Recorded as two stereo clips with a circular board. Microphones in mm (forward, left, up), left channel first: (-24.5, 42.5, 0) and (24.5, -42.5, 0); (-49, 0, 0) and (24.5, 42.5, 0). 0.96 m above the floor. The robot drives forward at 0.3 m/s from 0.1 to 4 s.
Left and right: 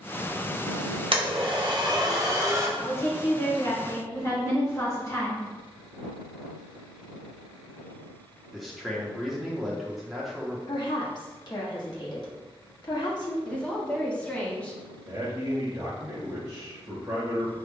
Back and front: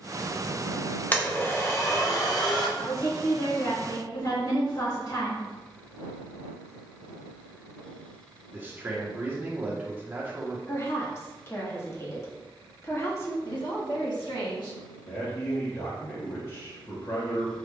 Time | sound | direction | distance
1.1 | a blender | 80° right | 0.7 m
2.8 | a woman speaking | 175° left | 1.6 m
8.5 | a man speaking | 30° left | 0.9 m
10.7 | a woman speaking | 155° left | 1.3 m
13.4 | a woman speaking | 165° right | 1.6 m
15.1 | a man speaking | 130° right | 1.2 m